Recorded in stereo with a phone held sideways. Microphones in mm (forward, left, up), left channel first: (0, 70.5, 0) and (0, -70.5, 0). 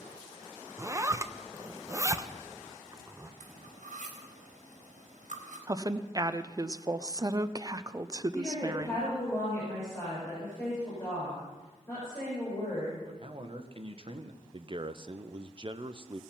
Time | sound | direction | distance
0.8 | a zipper | 20° right (ahead or behind) | 0.5 m
3.4 | cutlery clinking | 65° right (ahead or behind) | 4.5 m
5.7 | a woman speaking | 25° right (ahead or behind) | 0.5 m
8.3 | a woman speaking | 20° left (ahead or behind) | 5.5 m
13.1 | a man speaking | 40° right (ahead or behind) | 1.0 m
14.5 | a man speaking | 40° right (ahead or behind) | 0.6 m